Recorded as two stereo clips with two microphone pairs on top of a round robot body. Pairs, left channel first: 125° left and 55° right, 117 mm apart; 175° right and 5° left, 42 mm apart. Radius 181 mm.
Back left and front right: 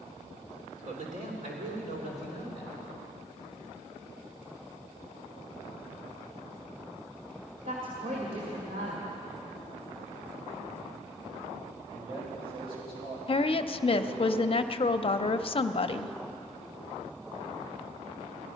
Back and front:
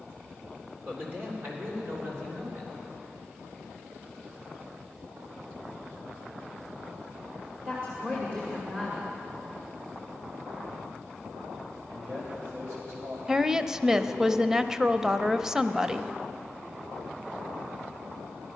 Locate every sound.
0.8 s a man speaking: 40° right, 3.5 m; by 2.7 s 25° right, 4 m
7.7 s a woman speaking: 50° right, 2 m
11.9 s a man speaking: 10° right, 6.5 m
13.3 s a woman speaking: 80° left, 0.6 m